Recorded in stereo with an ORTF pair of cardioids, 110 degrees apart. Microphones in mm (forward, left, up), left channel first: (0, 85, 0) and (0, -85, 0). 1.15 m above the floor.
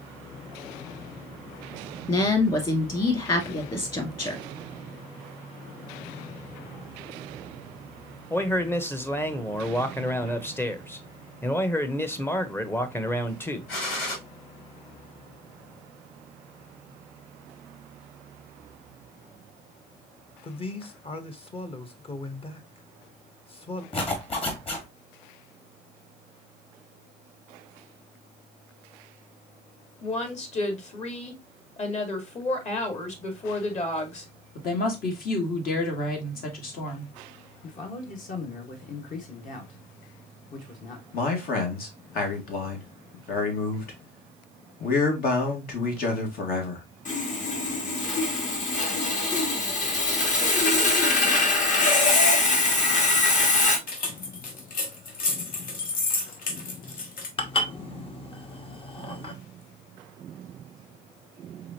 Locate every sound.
2.1 s a woman speaking: 25° left, 2 m
8.3 s a man speaking: 15° left, 0.9 m
13.7 s a gunshot: 65° left, 3.5 m
20.4 s a man speaking: 35° left, 1.2 m
23.9 s a zipper: 35° left, 1.8 m
30.0 s a woman speaking: 40° left, 1.9 m
34.5 s a woman speaking: 60° left, 2 m
37.6 s a man speaking: 50° left, 1.9 m
41.1 s a man speaking: 65° left, 1.9 m
47.0 s sawing: 45° left, 1.6 m
53.9 s keys jangling: 60° left, 1.6 m
57.4 s dishes clattering: 35° left, 1.0 m